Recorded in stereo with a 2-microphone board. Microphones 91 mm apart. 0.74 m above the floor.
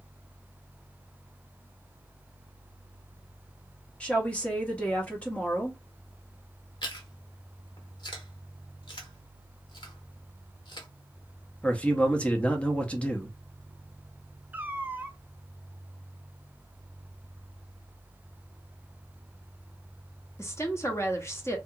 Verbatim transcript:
Shall we say the day after tomorrow? For a few moments he did not know what to do. The stems are rather stiff.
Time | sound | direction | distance
4.0 | a woman speaking | 15° left (ahead or behind) | 1.0 m
6.8 | chewing | 55° left (ahead or behind) | 1.0 m
11.6 | a man speaking | 15° left (ahead or behind) | 0.7 m
14.5 | a cat meowing | 20° right (ahead or behind) | 0.5 m
20.4 | a woman speaking | 30° left (ahead or behind) | 0.8 m